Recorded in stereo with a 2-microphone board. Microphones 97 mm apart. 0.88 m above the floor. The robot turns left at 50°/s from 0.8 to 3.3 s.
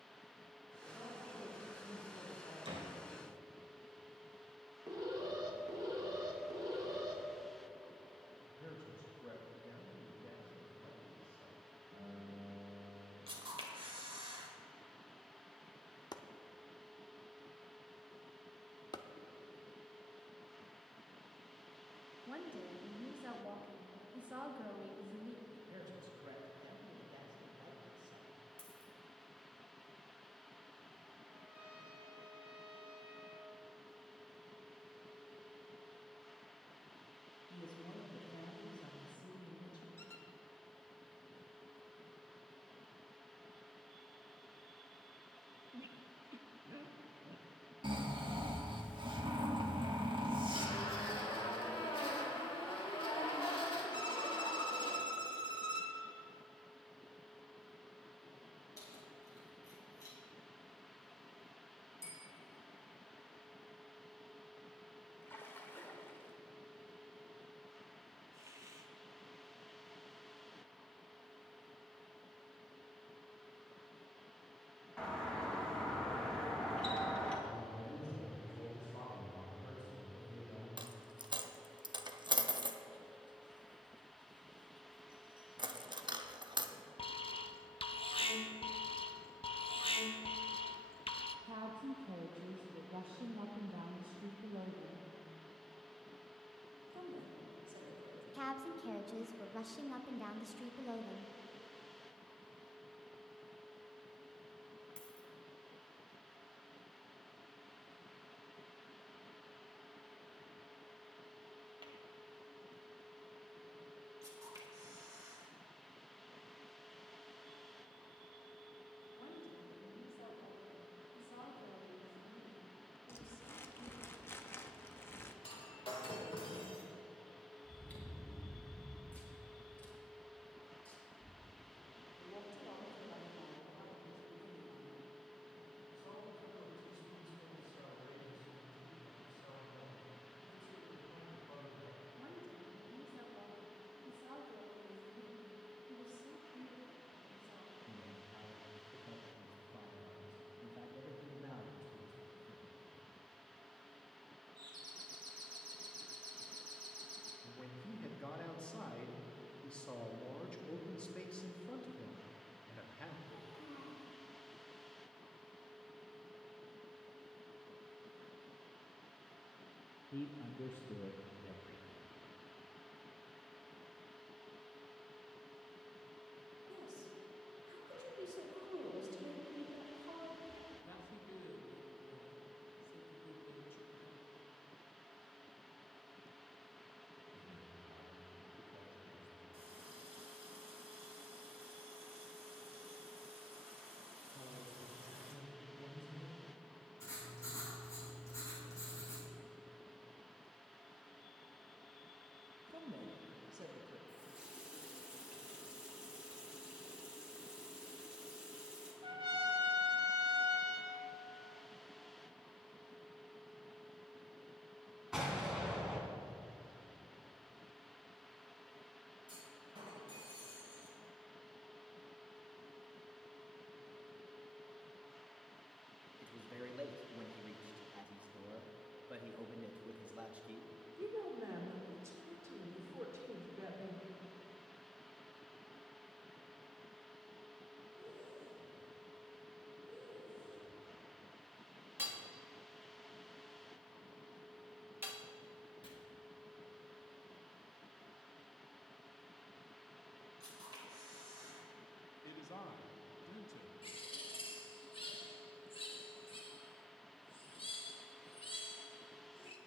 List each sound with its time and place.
0.8 s a man speaking: straight behind, 2.5 m; by 2.5 s 95° left, 2.5 m
2.6 s a door slam: 85° right, 2.5 m; by 2.9 s 75° right (ahead or behind), 2.5 m
4.9 s an alarm: 45° right (ahead or behind), 1.4 m
8.3 s a man speaking: 20° left (ahead or behind), 1.3 m
11.9 s a guitar: 60° right (ahead or behind), 1.9 m
13.3 s a camera shutter: 60° right (ahead or behind), 2.0 m
16.1 s chopping: 45° left (ahead or behind), 0.5 m
22.3 s a woman speaking: 15° right (ahead or behind), 1.3 m
25.5 s a man speaking: 45° right (ahead or behind), 1.8 m
28.6 s a dropped coin: 75° left (ahead or behind), 1.9 m
31.3 s a trumpet: 20° right (ahead or behind), 2.0 m
37.5 s a woman speaking: 50° left (ahead or behind), 1.3 m
40.0 s a squeak: 25° left (ahead or behind), 0.8 m
45.7 s a squeak: 30° right (ahead or behind), 0.6 m
47.8 s snoring: 60° right (ahead or behind), 1.2 m
50.5 s a zipper: 70° left (ahead or behind), 2 m
53.9 s a violin: 55° left (ahead or behind), 1.3 m
58.8 s keys jangling: 35° left (ahead or behind), 3 m
62.0 s a bell: 30° left (ahead or behind), 3 m
65.2 s a splash: 25° left (ahead or behind), 0.9 m
68.3 s a hiss: 30° right (ahead or behind), 0.8 m
75.0 s a doorbell: 10° left (ahead or behind), 1.9 m
77.5 s a man speaking: 45° left (ahead or behind), 2.5 m
80.8 s a dropped coin: 50° right (ahead or behind), 0.6 m
87.0 s an alarm: 70° left (ahead or behind), 0.5 m
91.5 s a woman speaking: 65° right (ahead or behind), 0.8 m
96.9 s a woman speaking: 65° right (ahead or behind), 2.5 m
98.3 s a woman speaking: centre (ahead or behind), 0.8 m
105.0 s a dropped coin: 10° left (ahead or behind), 1.2 m
111.8 s tapping: 60° right (ahead or behind), 1.7 m
114.2 s a camera shutter: 35° right (ahead or behind), 2 m
119.2 s a woman speaking: 75° left (ahead or behind), 2 m
123.1 s crumpling: 25° left (ahead or behind), 0.6 m
125.4 s breaking glass: 70° left (ahead or behind), 2.0 m
127.6 s chewing: 15° left (ahead or behind), 2.5 m
132.2 s a woman speaking: 30° left (ahead or behind), 2 m
135.9 s a man speaking: 50° left (ahead or behind), 4 m
142.2 s a woman speaking: 20° right (ahead or behind), 1.6 m
147.9 s a man speaking: 15° right (ahead or behind), 1.3 m
154.6 s a doorbell: 55° right (ahead or behind), 2 m
157.4 s a man speaking: 10° left (ahead or behind), 1.1 m
163.3 s a child speaking: 30° left (ahead or behind), 2.5 m
170.1 s a man speaking: 20° left (ahead or behind), 0.6 m
176.7 s a woman speaking: 45° right (ahead or behind), 2.5 m
180.8 s a woman speaking: 25° left (ahead or behind), 1.1 m
187.3 s a man speaking: 65° right (ahead or behind), 1.6 m
189.5 s a running tap: 85° right, 2 m
194.3 s a man speaking: 60° left (ahead or behind), 1.5 m
197.0 s writing: 35° left (ahead or behind), 3.5 m
202.7 s a woman speaking: 45° right (ahead or behind), 0.8 m
204.1 s a running tap: 10° right (ahead or behind), 2.0 m
209.0 s a trumpet: 65° right (ahead or behind), 2.5 m
215.1 s an explosion: 5° right (ahead or behind), 2.5 m
219.3 s a clunk: 60° right (ahead or behind), 3 m
226.2 s a man speaking: 15° right (ahead or behind), 1.0 m
231.0 s a woman speaking: 30° right (ahead or behind), 2 m
237.9 s a zipper: 20° right (ahead or behind), 2.5 m
242.0 s hammering: 25° right (ahead or behind), 1.4 m
245.8 s chopping: 60° left (ahead or behind), 1.6 m
250.4 s a camera shutter: 45° right (ahead or behind), 4 m
252.2 s a man speaking: 35° left (ahead or behind), 0.9 m
253.8 s a bird: 65° left (ahead or behind), 1.2 m